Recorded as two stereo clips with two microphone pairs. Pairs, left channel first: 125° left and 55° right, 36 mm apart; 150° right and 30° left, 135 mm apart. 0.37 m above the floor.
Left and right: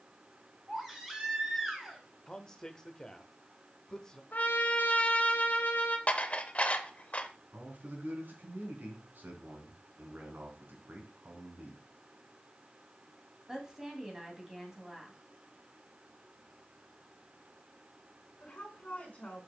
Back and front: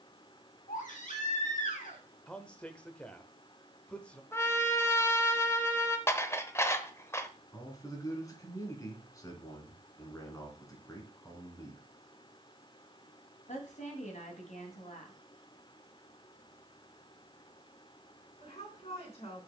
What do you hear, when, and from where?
0.7 s a baby crying: 145° right, 3 m
2.3 s a man speaking: 145° left, 0.8 m
4.3 s a trumpet: 145° left, 1.2 m
6.1 s dishes clattering: 150° left, 0.7 m
7.5 s a man speaking: 85° right, 2.5 m
13.5 s a woman speaking: 135° right, 3 m
18.4 s a woman speaking: 170° left, 3 m